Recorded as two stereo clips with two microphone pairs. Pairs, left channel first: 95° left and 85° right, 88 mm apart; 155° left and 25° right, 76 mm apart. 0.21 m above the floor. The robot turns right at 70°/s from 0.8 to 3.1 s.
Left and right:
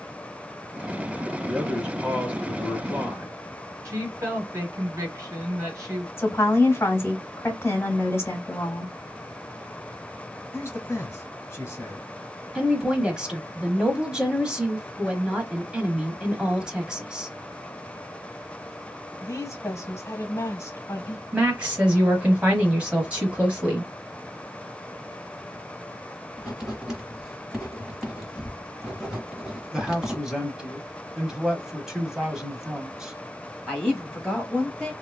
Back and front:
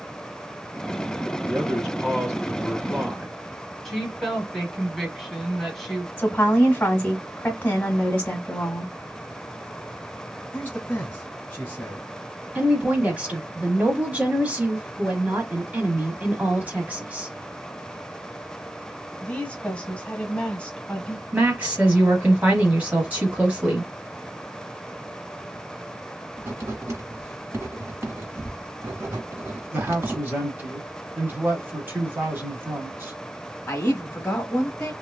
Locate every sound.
1.4 s a man speaking: 175° right, 1.3 m; by 3.4 s 60° right, 1.3 m
3.9 s a woman speaking: 120° right, 1.4 m
6.2 s a woman speaking: 115° left, 1.2 m
10.5 s a man speaking: 110° left, 1.3 m
12.6 s a woman speaking: 30° right, 1.0 m
19.2 s a woman speaking: 95° left, 1.2 m
21.3 s a woman speaking: 45° right, 1.0 m
26.4 s writing: 10° right, 1.3 m
29.7 s a man speaking: 10° right, 1.0 m
33.7 s a woman speaking: 165° right, 1.2 m